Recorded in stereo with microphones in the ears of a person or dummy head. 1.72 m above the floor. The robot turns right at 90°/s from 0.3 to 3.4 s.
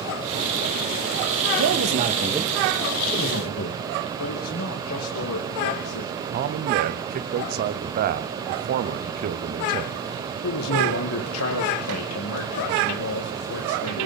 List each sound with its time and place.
1.6 s a man speaking: 95° right, 2 m; by 3.8 s 75° left, 2 m
4.2 s a man speaking: 75° left (ahead or behind), 2 m
6.3 s a man speaking: 50° right (ahead or behind), 0.9 m
10.4 s a man speaking: 80° left, 1.9 m